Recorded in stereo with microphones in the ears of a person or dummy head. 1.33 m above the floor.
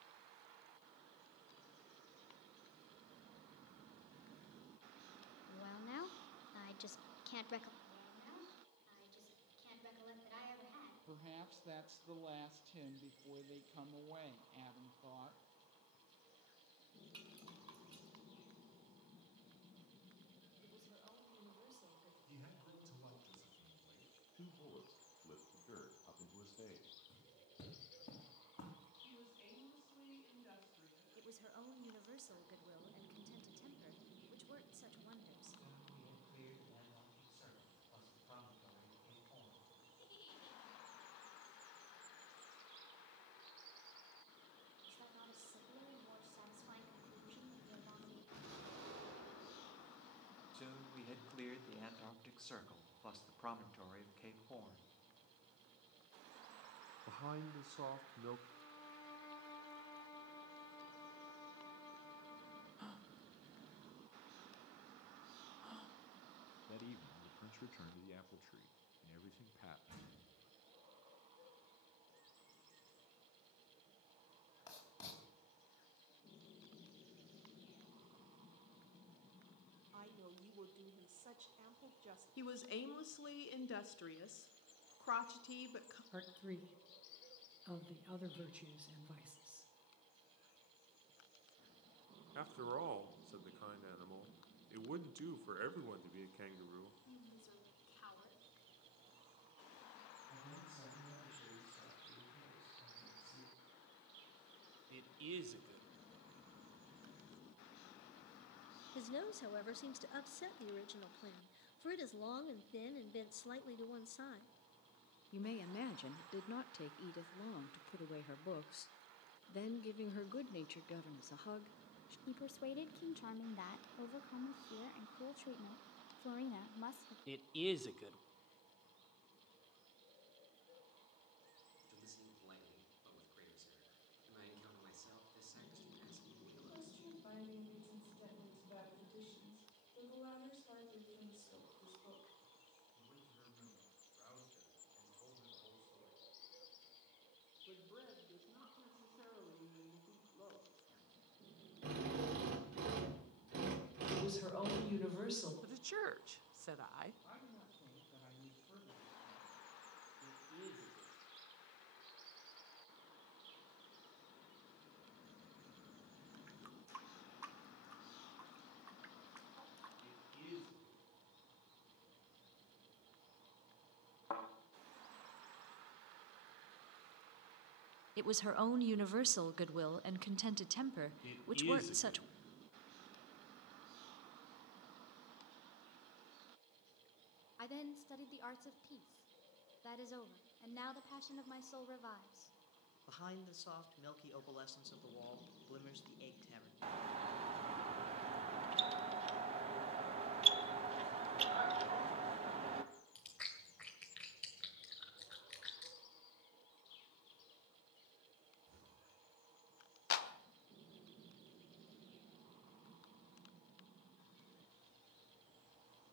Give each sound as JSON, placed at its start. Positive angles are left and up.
{"t": 5.5, "sound": "a woman speaking", "side_deg": 55, "distance_m": 0.8}
{"t": 7.8, "sound": "a woman speaking", "side_deg": -60, "distance_m": 7.0}
{"t": 11.1, "sound": "a woman speaking", "side_deg": -30, "distance_m": 0.7}
{"t": 17.1, "sound": "a rattle", "side_deg": -25, "distance_m": 2.0}
{"t": 20.6, "sound": "a woman speaking", "side_deg": -20, "distance_m": 4.5}
{"t": 22.3, "sound": "a man speaking", "side_deg": -85, "distance_m": 5.5}
{"t": 24.3, "sound": "a man speaking", "side_deg": 25, "distance_m": 1.6}
{"t": 27.1, "sound": "footsteps", "side_deg": 30, "distance_m": 5.0}
{"t": 29.0, "sound": "a woman speaking", "side_deg": 5, "distance_m": 9.0}
{"t": 31.1, "sound": "a woman speaking", "side_deg": -55, "distance_m": 1.0}
{"t": 35.5, "sound": "a man speaking", "side_deg": 20, "distance_m": 9.5}
{"t": 40.0, "sound": "a giggle", "side_deg": 25, "distance_m": 2.0}
{"t": 44.9, "sound": "a woman speaking", "side_deg": -35, "distance_m": 2.5}
{"t": 48.3, "sound": "an explosion", "side_deg": -65, "distance_m": 4.0}
{"t": 50.5, "sound": "a man speaking", "side_deg": 0, "distance_m": 1.8}
{"t": 57.1, "sound": "a man speaking", "side_deg": -55, "distance_m": 0.6}
{"t": 58.5, "sound": "a violin", "side_deg": 25, "distance_m": 2.0}
{"t": 62.8, "sound": "a gasp", "side_deg": -5, "distance_m": 1.1}
{"t": 66.7, "sound": "a man speaking", "side_deg": 65, "distance_m": 0.6}
{"t": 69.9, "sound": "a door slam", "side_deg": -30, "distance_m": 7.0}
{"t": 74.7, "sound": "writing", "side_deg": 15, "distance_m": 4.0}
{"t": 79.9, "sound": "a woman speaking", "side_deg": -40, "distance_m": 1.4}
{"t": 82.4, "sound": "a woman speaking", "side_deg": 65, "distance_m": 1.3}
{"t": 86.1, "sound": "a man speaking", "side_deg": -10, "distance_m": 1.7}
{"t": 92.3, "sound": "a man speaking", "side_deg": -50, "distance_m": 1.1}
{"t": 97.0, "sound": "a woman speaking", "side_deg": 80, "distance_m": 2.5}
{"t": 100.3, "sound": "a man speaking", "side_deg": 5, "distance_m": 7.5}
{"t": 104.9, "sound": "a man speaking", "side_deg": -70, "distance_m": 1.0}
{"t": 109.0, "sound": "a woman speaking", "side_deg": 55, "distance_m": 0.5}
{"t": 115.3, "sound": "a woman speaking", "side_deg": 50, "distance_m": 0.6}
{"t": 122.3, "sound": "a woman speaking", "side_deg": 50, "distance_m": 0.5}
{"t": 127.3, "sound": "a man speaking", "side_deg": 0, "distance_m": 0.5}
{"t": 131.9, "sound": "a man speaking", "side_deg": -80, "distance_m": 3.5}
{"t": 136.6, "sound": "a woman speaking", "side_deg": 30, "distance_m": 6.5}
{"t": 142.9, "sound": "a man speaking", "side_deg": 10, "distance_m": 6.0}
{"t": 147.7, "sound": "a woman speaking", "side_deg": 5, "distance_m": 3.0}
{"t": 151.8, "sound": "a drill", "side_deg": -50, "distance_m": 1.3}
{"t": 154.1, "sound": "a woman speaking", "side_deg": 5, "distance_m": 5.5}
{"t": 155.6, "sound": "a woman speaking", "side_deg": -65, "distance_m": 0.6}
{"t": 157.2, "sound": "a man speaking", "side_deg": 20, "distance_m": 3.0}
{"t": 160.2, "sound": "a man speaking", "side_deg": -25, "distance_m": 2.0}
{"t": 166.5, "sound": "a running tap", "side_deg": -10, "distance_m": 0.7}
{"t": 170.0, "sound": "a man speaking", "side_deg": 10, "distance_m": 9.5}
{"t": 174.3, "sound": "a thud", "side_deg": 25, "distance_m": 3.0}
{"t": 178.2, "sound": "a woman speaking", "side_deg": -80, "distance_m": 0.6}
{"t": 181.2, "sound": "a man speaking", "side_deg": 70, "distance_m": 1.7}
{"t": 187.6, "sound": "a woman speaking", "side_deg": 15, "distance_m": 1.1}
{"t": 193.1, "sound": "a man speaking", "side_deg": 65, "distance_m": 1.0}
{"t": 196.8, "sound": "a doorbell", "side_deg": -35, "distance_m": 0.8}
{"t": 203.2, "sound": "chewing", "side_deg": 5, "distance_m": 1.4}
{"t": 208.7, "sound": "an explosion", "side_deg": -50, "distance_m": 1.3}
{"t": 210.1, "sound": "a clap", "side_deg": 55, "distance_m": 1.1}